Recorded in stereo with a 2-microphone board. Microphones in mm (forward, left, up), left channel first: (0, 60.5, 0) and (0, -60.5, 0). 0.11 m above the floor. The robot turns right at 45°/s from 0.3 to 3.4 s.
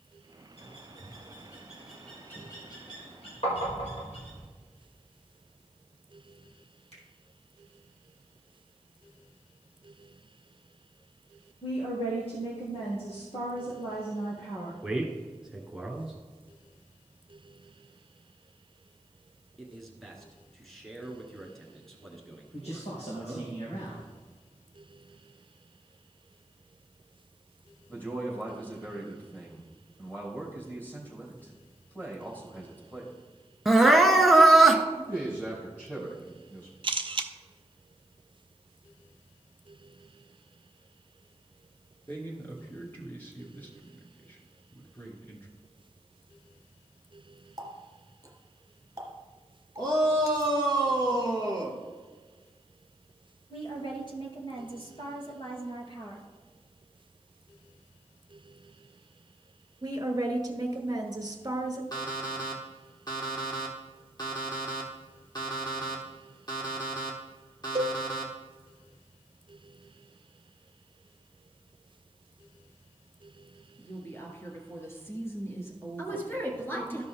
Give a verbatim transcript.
We are ready to make amends as far as it lies in our power. Wait, said Quarles. It is best to share with your attendants what is going on. We just thought someone sneaking around. The joy of life is a very good thing, and while work is the essential in it, play also has its place. His activity is... Fagin appeared to receive this communication with great interest. Oh! We are ready to make amends as far as it lies in our power. We are ready to make amends as far as it... You'll be out here before the season is over. I was very polite to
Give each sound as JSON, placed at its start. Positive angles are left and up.
{"t": 0.6, "sound": "a bird", "side_deg": -55, "distance_m": 3.0}
{"t": 3.4, "sound": "tapping", "side_deg": 55, "distance_m": 2.0}
{"t": 6.9, "sound": "a finger snap", "side_deg": 55, "distance_m": 3.0}
{"t": 11.6, "sound": "a woman speaking", "side_deg": 55, "distance_m": 1.9}
{"t": 14.8, "sound": "a man speaking", "side_deg": -5, "distance_m": 1.4}
{"t": 19.6, "sound": "a man speaking", "side_deg": 5, "distance_m": 1.4}
{"t": 22.5, "sound": "a man speaking", "side_deg": 60, "distance_m": 2.5}
{"t": 27.9, "sound": "a man speaking", "side_deg": 15, "distance_m": 3.5}
{"t": 33.6, "sound": "crying", "side_deg": 0, "distance_m": 0.7}
{"t": 35.0, "sound": "a man speaking", "side_deg": 10, "distance_m": 3.0}
{"t": 36.8, "sound": "a camera shutter", "side_deg": -45, "distance_m": 0.6}
{"t": 42.1, "sound": "a man speaking", "side_deg": 15, "distance_m": 2.0}
{"t": 47.6, "sound": "a running tap", "side_deg": -30, "distance_m": 1.3}
{"t": 49.8, "sound": "a shout", "side_deg": 45, "distance_m": 2.5}
{"t": 53.5, "sound": "a woman speaking", "side_deg": 45, "distance_m": 2.5}
{"t": 59.8, "sound": "a woman speaking", "side_deg": -35, "distance_m": 1.3}
{"t": 61.9, "sound": "an alarm clock", "side_deg": 30, "distance_m": 1.5}
{"t": 67.8, "sound": "a cowbell", "side_deg": -50, "distance_m": 1.0}
{"t": 73.8, "sound": "a woman speaking", "side_deg": 20, "distance_m": 1.7}
{"t": 76.0, "sound": "a woman speaking", "side_deg": 20, "distance_m": 1.8}